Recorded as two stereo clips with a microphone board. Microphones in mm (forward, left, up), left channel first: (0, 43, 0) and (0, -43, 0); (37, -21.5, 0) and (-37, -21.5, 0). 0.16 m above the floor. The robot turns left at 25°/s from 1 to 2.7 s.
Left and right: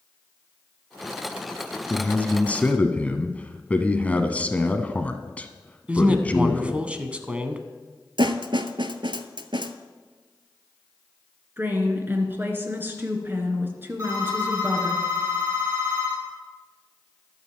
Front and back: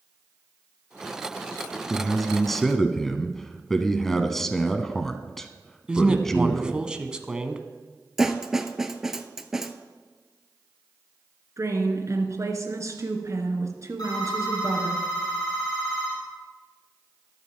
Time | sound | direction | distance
1.9 | a man speaking | 95° left | 1.0 m
5.9 | a man speaking | 130° right | 1.0 m
8.2 | a snare drum | 95° right | 0.8 m
11.6 | a woman speaking | 150° right | 2.5 m
14.0 | a phone ringing | 30° right | 4.5 m